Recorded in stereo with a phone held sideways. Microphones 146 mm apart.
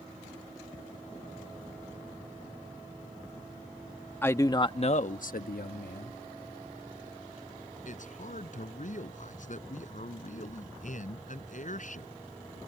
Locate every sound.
4.2 s a man speaking: 15° left (ahead or behind); by 6.2 s 80° left
7.8 s a man speaking: 60° left (ahead or behind)